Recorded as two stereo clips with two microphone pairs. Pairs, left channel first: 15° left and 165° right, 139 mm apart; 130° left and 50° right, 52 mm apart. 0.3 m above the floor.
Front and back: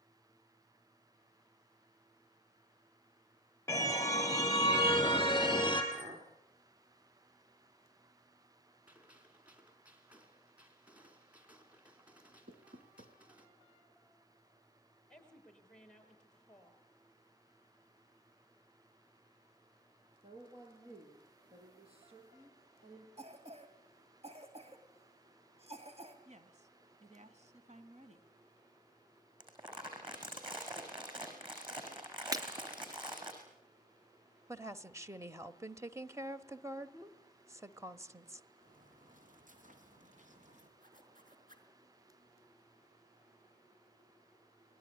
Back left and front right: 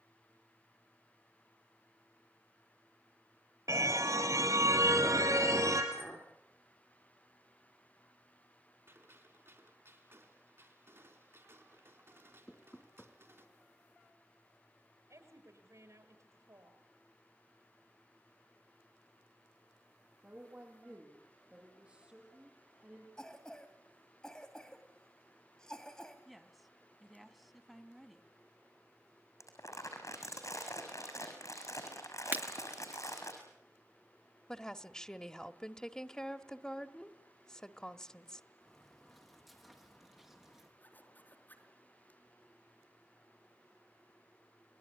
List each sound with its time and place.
3.7 s a car horn: 55° right, 3 m; by 5.8 s 45° right, 5 m
5.9 s a clink: 165° left, 6 m
8.9 s a gunshot: 85° right, 4 m
12.5 s knocking: 155° right, 2.5 m
15.1 s a woman speaking: 65° right, 6.5 m
20.2 s a woman speaking: 120° right, 10 m
23.2 s a cough: 160° right, 2.5 m
26.2 s a woman speaking: 140° right, 3 m
29.4 s crumpling: 140° left, 6.5 m
32.3 s breaking glass: 100° right, 2.5 m
34.5 s a woman speaking: 175° right, 1.1 m
38.6 s footsteps: 145° right, 5 m; by 40.7 s 130° right, 4 m
40.8 s a zipper: straight behind, 4.5 m